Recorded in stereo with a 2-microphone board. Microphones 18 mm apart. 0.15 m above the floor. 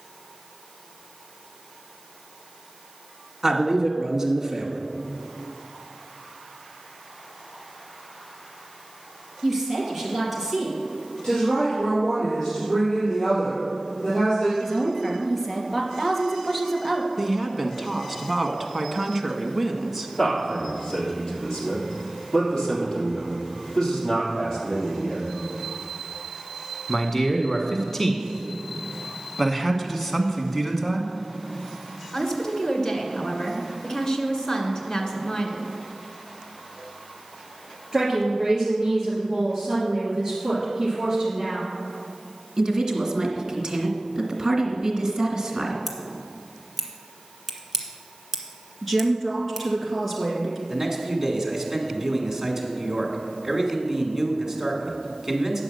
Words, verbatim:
I believe it runs in the family. You said you should like to see it. 'Tis right where one is to bring in the other, that has the... His own firm, he said, bought thousands of bushels of oat. They had been tossed about by contrary winds. Stop, said he to the smith. Let the simpleton go. This is not past mending yet. My dear, you are fifteen. But I had to do something, didn't I? On this particular day, however, the cashier was silent and absent-minded. Striking the brazen knees of the bull suddenly with his foot, he forced him down. Individuals might be content, but the party would be dissatisfied. Jim dropped to the causeway and began. The next few days I spent in viewing the sights of New York, everything being new and startling, convinced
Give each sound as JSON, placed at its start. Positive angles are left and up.
{"t": 3.4, "sound": "a man speaking", "side_deg": -20, "distance_m": 1.4}
{"t": 9.4, "sound": "a woman speaking", "side_deg": -10, "distance_m": 3.5}
{"t": 11.2, "sound": "a woman speaking", "side_deg": 35, "distance_m": 3.0}
{"t": 14.6, "sound": "a woman speaking", "side_deg": 5, "distance_m": 2.0}
{"t": 17.2, "sound": "a woman speaking", "side_deg": -5, "distance_m": 1.0}
{"t": 20.2, "sound": "a man speaking", "side_deg": 30, "distance_m": 3.5}
{"t": 26.9, "sound": "a man speaking", "side_deg": 15, "distance_m": 1.0}
{"t": 29.4, "sound": "a man speaking", "side_deg": 10, "distance_m": 1.3}
{"t": 32.1, "sound": "a woman speaking", "side_deg": 35, "distance_m": 1.8}
{"t": 37.9, "sound": "a woman speaking", "side_deg": -15, "distance_m": 3.5}
{"t": 42.6, "sound": "a woman speaking", "side_deg": -40, "distance_m": 2.0}
{"t": 45.9, "sound": "scissors", "side_deg": 0, "distance_m": 1.3}
{"t": 48.8, "sound": "a woman speaking", "side_deg": -5, "distance_m": 2.0}
{"t": 50.7, "sound": "a man speaking", "side_deg": -25, "distance_m": 1.7}